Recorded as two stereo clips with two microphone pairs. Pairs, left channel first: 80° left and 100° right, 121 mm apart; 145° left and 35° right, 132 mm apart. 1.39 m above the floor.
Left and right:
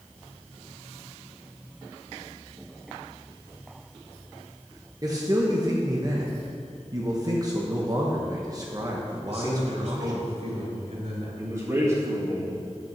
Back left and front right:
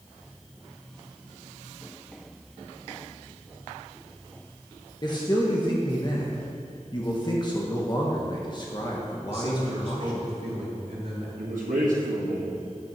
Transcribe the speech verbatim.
If still you think me mad, you will think so no longer when I describe the wise precaution. It was raised for a moment.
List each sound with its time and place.
5.0 s a man speaking: 160° right, 1.1 m
9.3 s a man speaking: 75° right, 3.5 m
11.4 s a man speaking: 35° right, 1.8 m